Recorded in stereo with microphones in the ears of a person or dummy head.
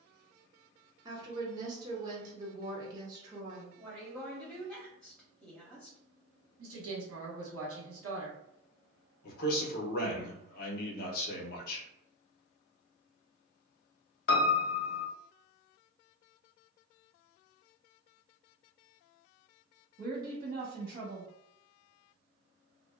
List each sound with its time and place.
1.1 s a woman speaking: 20° right (ahead or behind), 0.9 m
3.8 s a woman speaking: 5° left (ahead or behind), 1.0 m
6.6 s a woman speaking: 70° right (ahead or behind), 1.2 m
9.2 s a man speaking: 60° left (ahead or behind), 0.9 m
14.3 s a piano: 55° left (ahead or behind), 0.5 m
20.0 s a woman speaking: 55° right (ahead or behind), 1.1 m